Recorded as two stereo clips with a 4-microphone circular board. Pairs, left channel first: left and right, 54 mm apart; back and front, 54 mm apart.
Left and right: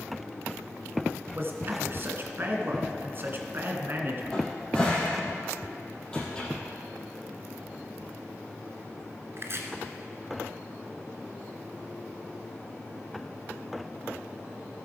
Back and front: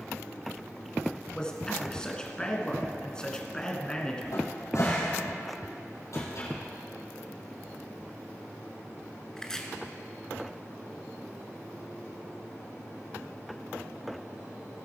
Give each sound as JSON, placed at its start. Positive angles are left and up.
{"t": 1.3, "sound": "a man speaking", "azimuth_deg": -110, "distance_m": 1.7}
{"t": 4.3, "sound": "a cupboard door", "azimuth_deg": 165, "distance_m": 4.5}
{"t": 9.4, "sound": "chopping", "azimuth_deg": -105, "distance_m": 1.4}